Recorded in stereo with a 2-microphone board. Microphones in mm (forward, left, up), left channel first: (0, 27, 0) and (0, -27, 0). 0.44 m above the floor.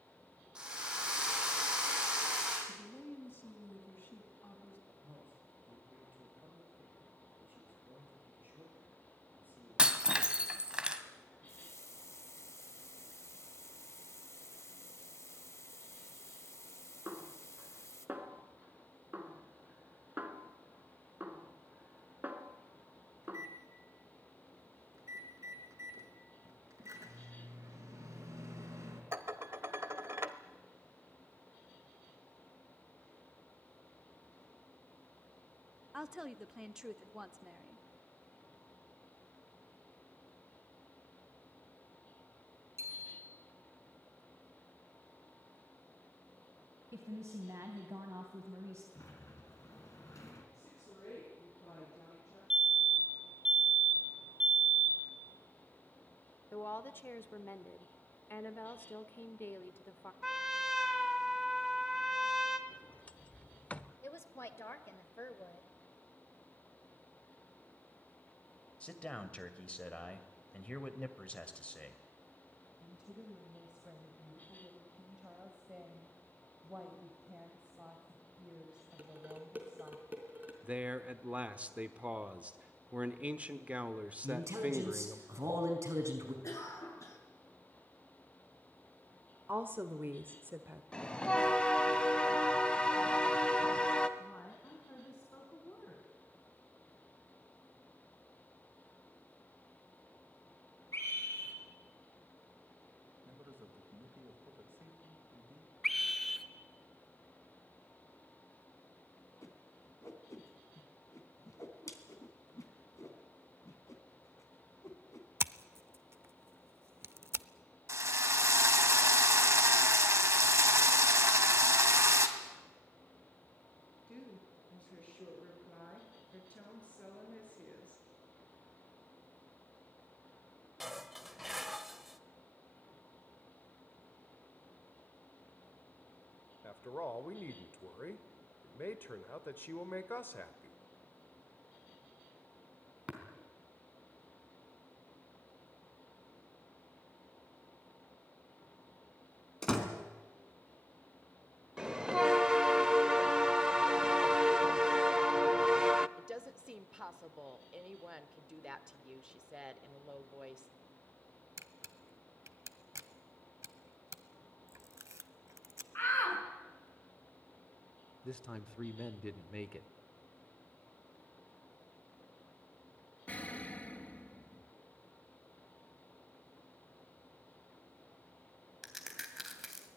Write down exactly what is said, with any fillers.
I'll tell you the plain truth at once, Mary. If the missing man had gone off with Maurice... Six or eight, replied Johnny Chuck. Though all the chairs were mended, Annabelle still came daily to the farm. It was quite dark in the fir wood. Sit down, Turkey, said I, and hear what Nippers has to say. Into the room they spread the beautiful little King Charles Fanny, white with tan spots and ears of the longest socket. There, at last, they paused, where an ancient Gowler sat fingering of all intelligent women. Also, Louise, said Patrick. Why, I hardly spoke a word. Members of the Committee of Public Safety, After all, we needn't worry. It may turn out that she will make us happy. It doesn't seem possible anyone can do that to you, she said in a low voice. This time, three men didn't make it.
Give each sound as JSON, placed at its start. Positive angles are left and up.
{"t": 0.6, "sound": "a drill", "side_deg": -15, "distance_m": 8.5}
{"t": 2.7, "sound": "a woman speaking", "side_deg": 45, "distance_m": 4.0}
{"t": 4.9, "sound": "a man speaking", "side_deg": -30, "distance_m": 8.0}
{"t": 9.8, "sound": "breaking glass", "side_deg": -15, "distance_m": 1.9}
{"t": 11.4, "sound": "a running tap", "side_deg": 65, "distance_m": 1.3}
{"t": 17.1, "sound": "a snare drum", "side_deg": -35, "distance_m": 1.8}
{"t": 23.2, "sound": "a microwave", "side_deg": -80, "distance_m": 4.0}
{"t": 29.1, "sound": "dishes clattering", "side_deg": -55, "distance_m": 1.3}
{"t": 35.9, "sound": "a woman speaking", "side_deg": -15, "distance_m": 0.7}
{"t": 42.8, "sound": "a bicycle bell", "side_deg": -65, "distance_m": 3.5}
{"t": 46.9, "sound": "a woman speaking", "side_deg": -70, "distance_m": 3.0}
{"t": 49.0, "sound": "a sliding door", "side_deg": 75, "distance_m": 3.5}
{"t": 50.5, "sound": "a woman speaking", "side_deg": 70, "distance_m": 8.0}
{"t": 52.5, "sound": "a fire alarm", "side_deg": -15, "distance_m": 2.5}
{"t": 56.5, "sound": "a woman speaking", "side_deg": 45, "distance_m": 1.2}
{"t": 60.2, "sound": "a trumpet", "side_deg": -10, "distance_m": 2.5}
{"t": 62.7, "sound": "a sliding door", "side_deg": 30, "distance_m": 0.7}
{"t": 64.0, "sound": "a woman speaking", "side_deg": 55, "distance_m": 1.5}
{"t": 68.8, "sound": "a man speaking", "side_deg": 25, "distance_m": 2.0}
{"t": 72.8, "sound": "a woman speaking", "side_deg": -15, "distance_m": 2.5}
{"t": 79.0, "sound": "dishes clattering", "side_deg": -30, "distance_m": 3.5}
{"t": 80.6, "sound": "a man speaking", "side_deg": -25, "distance_m": 1.3}
{"t": 84.2, "sound": "a man speaking", "side_deg": -65, "distance_m": 5.5}
{"t": 86.4, "sound": "a cough", "side_deg": 70, "distance_m": 6.5}
{"t": 89.5, "sound": "a woman speaking", "side_deg": -40, "distance_m": 1.3}
{"t": 90.9, "sound": "a bell", "side_deg": 20, "distance_m": 1.5}
{"t": 94.2, "sound": "a woman speaking", "side_deg": 55, "distance_m": 4.0}
{"t": 100.9, "sound": "a scream", "side_deg": 85, "distance_m": 9.5}
{"t": 103.2, "sound": "a man speaking", "side_deg": -45, "distance_m": 2.5}
{"t": 105.8, "sound": "a scream", "side_deg": 5, "distance_m": 1.0}
{"t": 109.4, "sound": "a whoosh", "side_deg": 80, "distance_m": 2.5}
{"t": 115.4, "sound": "scissors", "side_deg": -50, "distance_m": 0.5}
{"t": 117.9, "sound": "a drill", "side_deg": -70, "distance_m": 2.0}
{"t": 124.1, "sound": "a woman speaking", "side_deg": 25, "distance_m": 6.0}
{"t": 130.8, "sound": "dishes clattering", "side_deg": -5, "distance_m": 1.1}
{"t": 136.6, "sound": "a man speaking", "side_deg": 40, "distance_m": 1.2}
{"t": 143.1, "sound": "tapping", "side_deg": -20, "distance_m": 3.5}
{"t": 149.6, "sound": "a door slam", "side_deg": 15, "distance_m": 3.5}
{"t": 151.8, "sound": "a bell", "side_deg": -15, "distance_m": 0.5}
{"t": 156.2, "sound": "a woman speaking", "side_deg": -15, "distance_m": 1.0}
{"t": 161.6, "sound": "a camera shutter", "side_deg": -70, "distance_m": 0.8}
{"t": 165.9, "sound": "a shout", "side_deg": 50, "distance_m": 6.0}
{"t": 168.2, "sound": "a man speaking", "side_deg": 20, "distance_m": 0.9}
{"t": 173.3, "sound": "an explosion", "side_deg": 30, "distance_m": 1.0}
{"t": 178.8, "sound": "a crack", "side_deg": -5, "distance_m": 3.5}